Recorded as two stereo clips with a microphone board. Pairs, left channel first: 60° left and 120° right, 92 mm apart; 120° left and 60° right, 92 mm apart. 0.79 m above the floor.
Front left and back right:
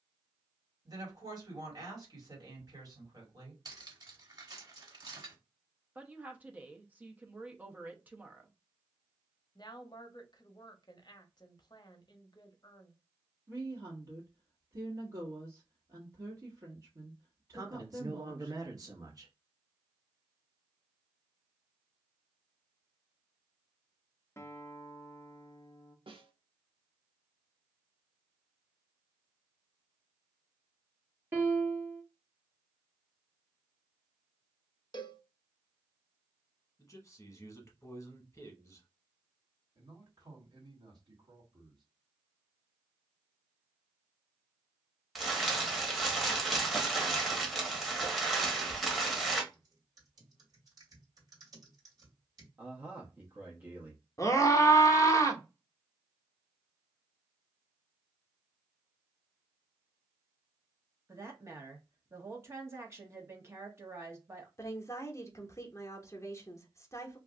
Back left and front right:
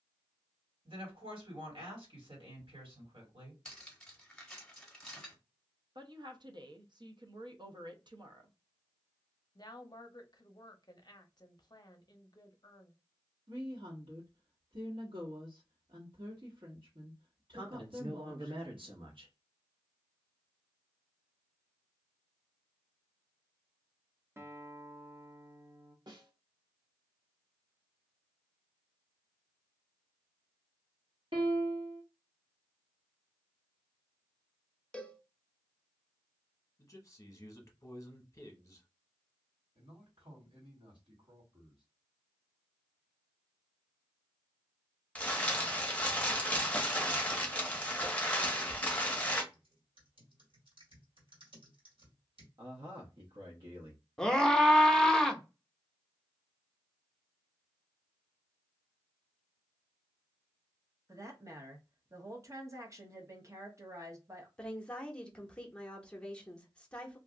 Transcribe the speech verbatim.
Then, of course, we won't ask you, said Anne Pearson quickly. But you have today, so you can worry over it tomorrow. Now Margaret could work and act and plan in good earnest. three hundred Thirnagoas and thirty Frenchmen took up Competence their no longer march. mattered so much. The gypsies use it to poison pigs. And not come any nasty croppers. Aha, he cried gaily. Ah! For that matter, the whole transaction had been characterized by... But anxiety to complete my observations stifled...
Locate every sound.
0.8 s a woman speaking: 80° right, 1.9 m
3.6 s cutlery clinking: 160° right, 1.2 m
6.0 s a woman speaking: 55° right, 0.7 m
9.6 s a woman speaking: 90° left, 0.7 m
13.5 s a woman speaking: 75° right, 1.5 m
17.5 s a man speaking: 75° right, 1.2 m
24.4 s a guitar: straight ahead, 0.5 m
26.1 s a snare drum: 100° right, 0.8 m
31.3 s a piano: 60° right, 1.4 m
34.9 s a cowbell: 40° left, 0.5 m
36.8 s a man speaking: 90° left, 1.1 m
39.8 s a man speaking: 90° right, 1.8 m
45.1 s crumpling: 160° left, 1.0 m
49.5 s typing on a keyboard: 75° right, 1.6 m
52.6 s a man speaking: 55° right, 0.9 m
54.2 s a scream: 40° left, 0.8 m
61.1 s a woman speaking: 85° right, 0.9 m
64.6 s a woman speaking: 50° left, 0.8 m